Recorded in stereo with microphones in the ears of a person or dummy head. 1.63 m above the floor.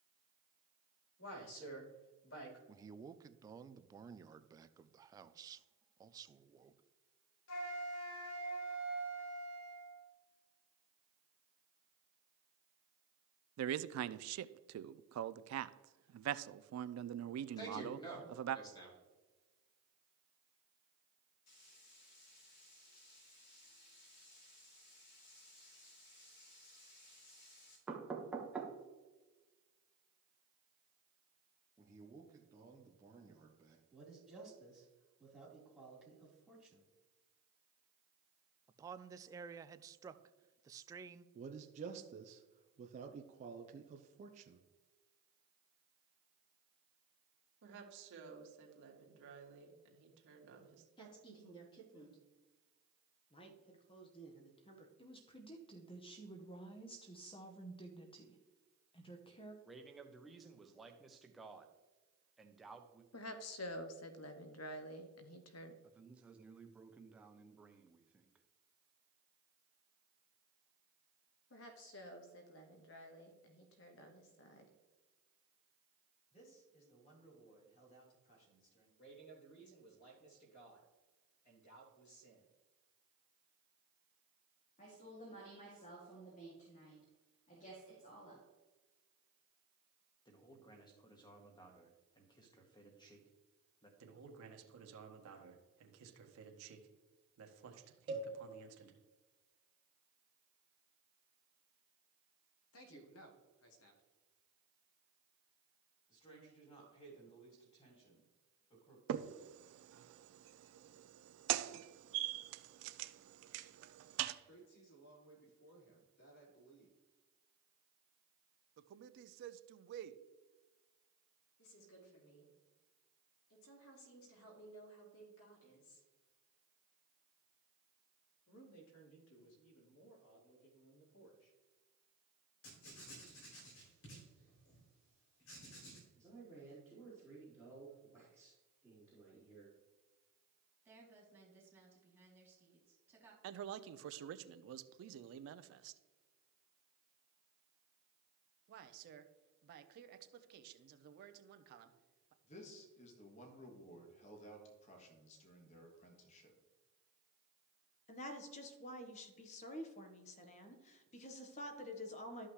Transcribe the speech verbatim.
Why, sir? By. When he awoke at dawn, the barnyard back of the house also awoke. There is a kind of ship, too, called the Cat, a vessel formed on the Norwegian Thank model no, of about... Yes, now. When he awoke at dawn, the barnyard back... What is justice without equality of fortune? Upon this area had struck the strain... What is justice without equality of fortune? Perhaps so, said Levin dryly, and he turned on his... Cats eating their kittens. Night had closed in, and the temperature... It was predicted that she would rise to sovereign dignity, and her character... Raving of the reason was likeness to God, and doubt would... Perhaps so, said Levin dryly, and he turned... Evans has nearly broken down in brain, we think. Perhaps so, said Levin dryly, and he turned on his side. This is the one reward held out to Prussians during... Raving of the reason was likeness to God, and doubt was sin. I stole the money myself from the maid tonight. I guess it's all up. Then old Grannis put his arm about her and kissed her faded cheek. That then old Grannis put his arm about her and kissed her faded cheek, that flushed pink upon the instant. Thank you. No, I snapped. The stranger did not pay them the least attention. But Great sees a long way before him. That I believe. The committee says to wait. This is good for me. It somehow seems to help me know how big God is. The room they turned into was even more odd-looking than the porch. As I ran, two or three dull whacks came to my ear. There both men dismounted behind their steeds, took off... And her liking for Sir Richmond was pleasingly manifest. Why, sir, by clear explications of the words in one column... This is the one reward held out to Prussians during their apprenticeship. And that is just why you should be sorry for me, said Anne, because the thought that it is all my...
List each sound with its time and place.
1.2 s a man speaking: 80° left, 4 m
2.7 s a man speaking: 20° right (ahead or behind), 0.5 m
7.5 s a flute: 80° left, 0.9 m
13.6 s a man speaking: 85° right, 0.5 m
17.6 s a man speaking: 25° left (ahead or behind), 3 m
21.5 s frying: 60° left (ahead or behind), 4.5 m
27.9 s knocking: 5° right (ahead or behind), 1.5 m
31.8 s a man speaking: 15° right (ahead or behind), 1.0 m
33.9 s a man speaking: 5° left (ahead or behind), 4 m
38.7 s a man speaking: 15° right (ahead or behind), 0.5 m
41.4 s a man speaking: 35° right (ahead or behind), 0.8 m
47.6 s a woman speaking: 65° right (ahead or behind), 2 m
51.0 s a woman speaking: 30° left (ahead or behind), 4 m
53.3 s a man speaking: 30° left (ahead or behind), 1.5 m
55.0 s a woman speaking: 25° left (ahead or behind), 1.0 m
59.6 s a man speaking: centre (ahead or behind), 0.9 m
63.1 s a woman speaking: 85° left, 0.9 m
65.8 s a man speaking: 5° right (ahead or behind), 0.8 m
71.5 s a woman speaking: 60° left (ahead or behind), 1.5 m
76.3 s a man speaking: 40° left (ahead or behind), 4 m
79.0 s a man speaking: 60° left (ahead or behind), 2.5 m
84.8 s a woman speaking: 40° left (ahead or behind), 2.5 m
90.2 s a man speaking: 20° left (ahead or behind), 1.4 m
94.0 s a man speaking: 85° right, 1.5 m
98.1 s a cowbell: 25° right (ahead or behind), 2 m
102.7 s a man speaking: 70° left (ahead or behind), 1.8 m
106.1 s a woman speaking: 25° left (ahead or behind), 3 m
109.1 s a crack: 75° right (ahead or behind), 0.6 m
114.5 s a woman speaking: 65° left (ahead or behind), 4.5 m
118.8 s a man speaking: 60° right (ahead or behind), 0.6 m
121.6 s a woman speaking: 85° left, 3 m
128.5 s a man speaking: 75° left (ahead or behind), 3.5 m
132.6 s writing: 65° left (ahead or behind), 3 m
136.2 s a man speaking: 10° left (ahead or behind), 3.5 m
140.8 s a woman speaking: 10° right (ahead or behind), 3.5 m
143.4 s a man speaking: 70° right (ahead or behind), 0.6 m
148.7 s a man speaking: 55° right (ahead or behind), 0.9 m
152.4 s a man speaking: 40° left (ahead or behind), 1.6 m
158.1 s a woman speaking: 45° left (ahead or behind), 1.3 m